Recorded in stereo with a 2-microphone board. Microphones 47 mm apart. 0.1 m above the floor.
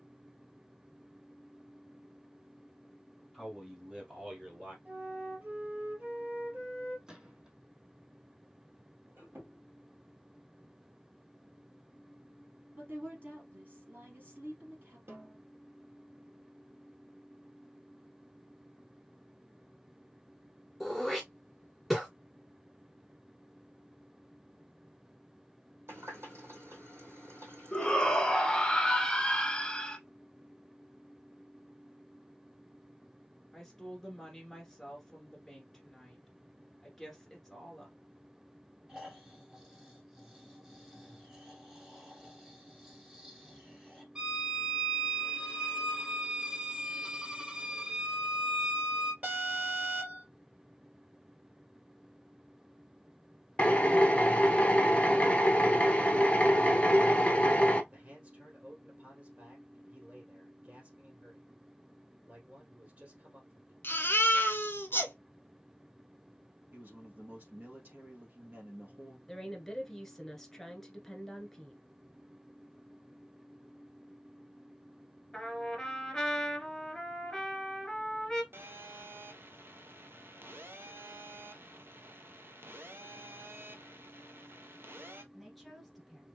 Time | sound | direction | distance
3.3 | a man speaking | 5° right (ahead or behind) | 1.6 m
4.8 | a flute | 35° right (ahead or behind) | 3 m
7.1 | a gunshot | 20° right (ahead or behind) | 1.9 m
9.1 | a squeak | 60° right (ahead or behind) | 1.6 m
12.7 | a woman speaking | 45° right (ahead or behind) | 2.5 m
15.1 | a snare drum | 60° right (ahead or behind) | 2.5 m
20.8 | throat clearing | 5° right (ahead or behind) | 1.6 m
25.9 | a running tap | 70° right (ahead or behind) | 2.5 m
27.7 | a shout | 15° left (ahead or behind) | 1.5 m
33.5 | a woman speaking | 5° left (ahead or behind) | 1.3 m
38.9 | snoring | 15° right (ahead or behind) | 1.9 m
44.1 | a violin | 20° right (ahead or behind) | 0.6 m
49.2 | an alarm | 35° right (ahead or behind) | 3 m
53.6 | a drill | 30° left (ahead or behind) | 0.8 m
57.9 | a man speaking | 40° right (ahead or behind) | 2.5 m
63.8 | a baby crying | 55° left (ahead or behind) | 1.2 m
66.7 | a man speaking | 45° right (ahead or behind) | 1.9 m
69.3 | a woman speaking | 10° left (ahead or behind) | 1.2 m
75.3 | a trumpet | 10° left (ahead or behind) | 1.2 m
78.5 | a phone buzzing | 60° right (ahead or behind) | 0.7 m
85.3 | a woman speaking | centre (ahead or behind) | 1.6 m